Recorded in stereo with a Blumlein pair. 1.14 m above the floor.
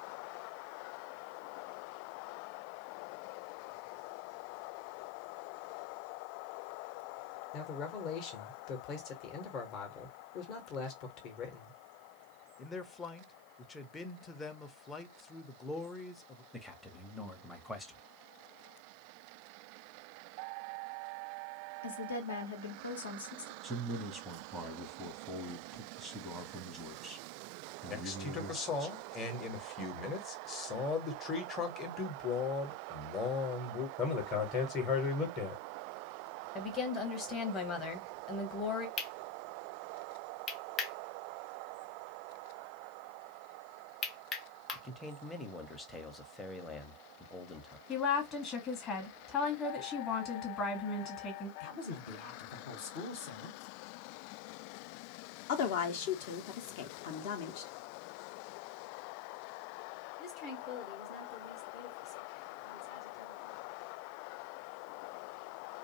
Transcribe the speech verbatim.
Now the Revelation, though placed at the end of our Bible, was not the last book to be written. In their flight, which had been to them a flight through the glories of... The captain ignored my question. As the dead man had been close on since... Some minutes went by before Foley took the cigar from his lips. Next he took a saw, and in a few minutes, sawed the tree trunk into broad, long... Some of the contents he hardly looked at. I began to understand my mother, and the glory... It contained many wondrous tales of fairyland and olden times. He laughed and shook his head, telling her that she wanted to bribe him into taking... That was even after the whole school, sir. Otherwise, she too had escaped undamaged. This tranquility was not the least beautiful secret.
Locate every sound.
7.5 s a man speaking: 40° left, 0.8 m
12.6 s a man speaking: 20° left, 0.6 m
16.5 s a man speaking: 10° left, 0.6 m
21.8 s a woman speaking: 70° left, 0.8 m
23.6 s a man speaking: 5° right, 0.6 m
27.9 s a man speaking: 30° left, 0.8 m
34.0 s a man speaking: 30° left, 0.9 m
36.5 s a woman speaking: 30° left, 1.0 m
39.0 s cutlery clinking: 25° left, 0.6 m
44.7 s a man speaking: 15° left, 0.7 m
47.9 s a woman speaking: 25° left, 1.1 m
51.6 s a woman speaking: 55° left, 1.0 m
55.5 s a woman speaking: 50° left, 0.6 m
60.2 s a woman speaking: 45° left, 0.8 m